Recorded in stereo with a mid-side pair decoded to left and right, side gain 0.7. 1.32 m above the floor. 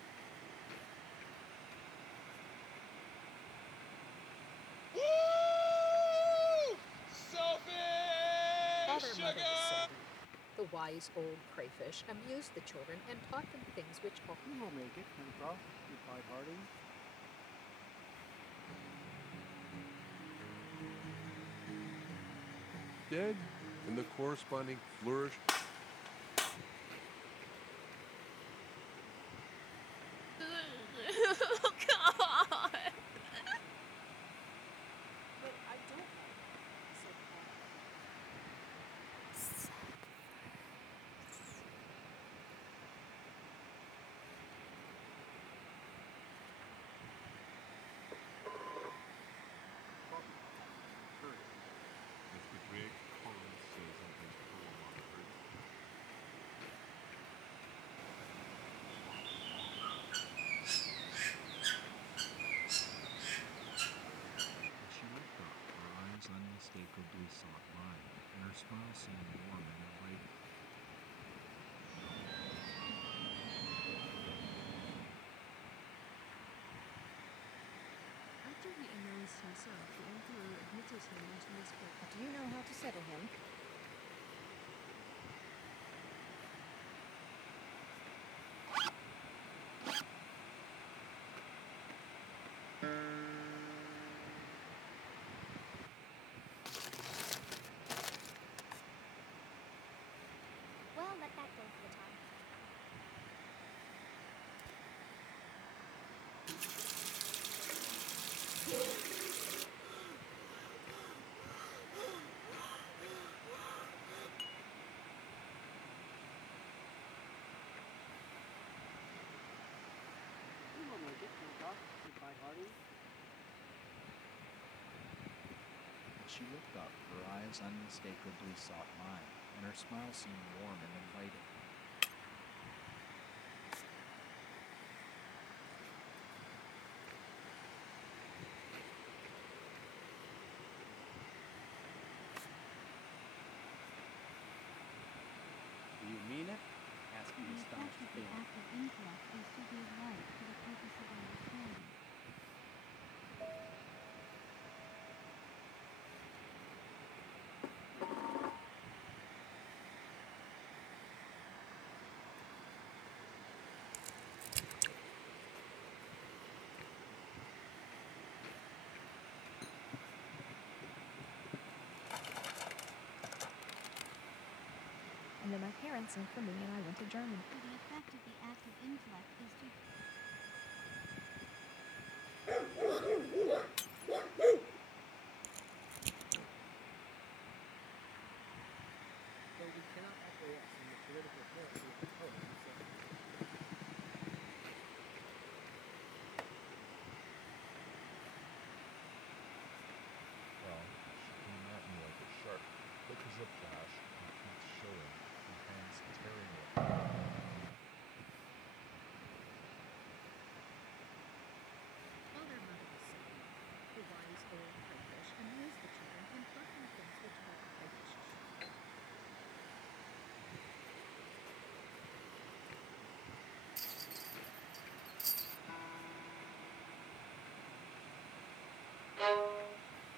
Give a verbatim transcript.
Sugar! The wise old crayfish amused the children and taught them things which all... You will make it, Pencroff, replied Harding. Dead, and the corresponding flourish. Oh, God! But I don't know, said Paul. Unmistakably sought mine, and her smile seemed warm and inviting. After he announced himself, the Emperor admitted him into his book. Do you know how to settle him? Let that go for the time. You will make it, Pencroff, replied Harding. She looked up, her eyes unmistakably sought mine, and her smile seemed warm and inviting. Do you mean it? Asked the astonished Phoebe. The act of intellect is to give light to the purpose of understanding. And then my parents sent for me and I went to Germany. So the effect of the act of intellect is to... Though we cannot acquiesce in the political heresy of the poet who said... Well, she came at me like a shark, quick as a flash, and keeps showing. Hands tearing it. Father Mother said, the wise old crayfish amused the children and taught them things which all crayfish should.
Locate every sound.
4.9 s a shout: 10° left
8.9 s a woman speaking: 25° left
14.4 s a man speaking: straight ahead
18.7 s a guitar: 40° right
23.1 s a man speaking: 5° right
25.5 s a gunshot: 15° left
30.4 s crying: 10° right
35.4 s a woman speaking: 65° right
39.3 s whispering: 15° left
48.1 s dishes clattering: 10° right
49.9 s a man speaking: 65° right
52.3 s a man speaking: 60° right
58.0 s a bird: 55° right
64.8 s a man speaking: 65° right
71.8 s a phone ringing: 65° right
78.4 s a woman speaking: 50° left
82.0 s a man speaking: 15° right
88.7 s a zipper: 50° right
92.8 s a guitar: 65° right
96.7 s crumpling: 20° left
98.7 s a drawer: 35° left
101.0 s a woman speaking: 45° right
104.6 s tearing paper: 60° right
106.5 s a running tap: 50° right
108.7 s breathing: 45° right
114.4 s dishes clattering: 10° left
120.8 s a man speaking: 10° left
126.2 s a man speaking: 20° left
132.0 s breaking glass: 45° left
133.7 s a drawer: 20° left
142.4 s a drawer: 10° right
146.0 s a man speaking: 5° right
147.4 s a woman speaking: 40° left
153.4 s a piano: 10° right
157.6 s dishes clattering: 70° left
163.9 s a crack: 65° right
169.6 s a thud: 35° left
171.7 s a drawer: 40° left
173.6 s a pop: 65° left
175.4 s a woman speaking: 30° left
177.5 s a woman speaking: 35° right
179.8 s a violin: 65° right
182.5 s a dog barking: straight ahead
183.8 s breaking glass: 40° left
185.4 s a crack: 60° right
189.6 s a man speaking: 70° right
191.8 s a thud: 40° left
196.4 s chopping: 10° right
200.6 s a man speaking: 55° right
206.8 s a door slam: 50° right
212.3 s a woman speaking: 65° right
218.6 s a piano: 40° left
223.8 s a rattle: 25° right
225.7 s a guitar: 50° left
229.2 s a violin: 25° right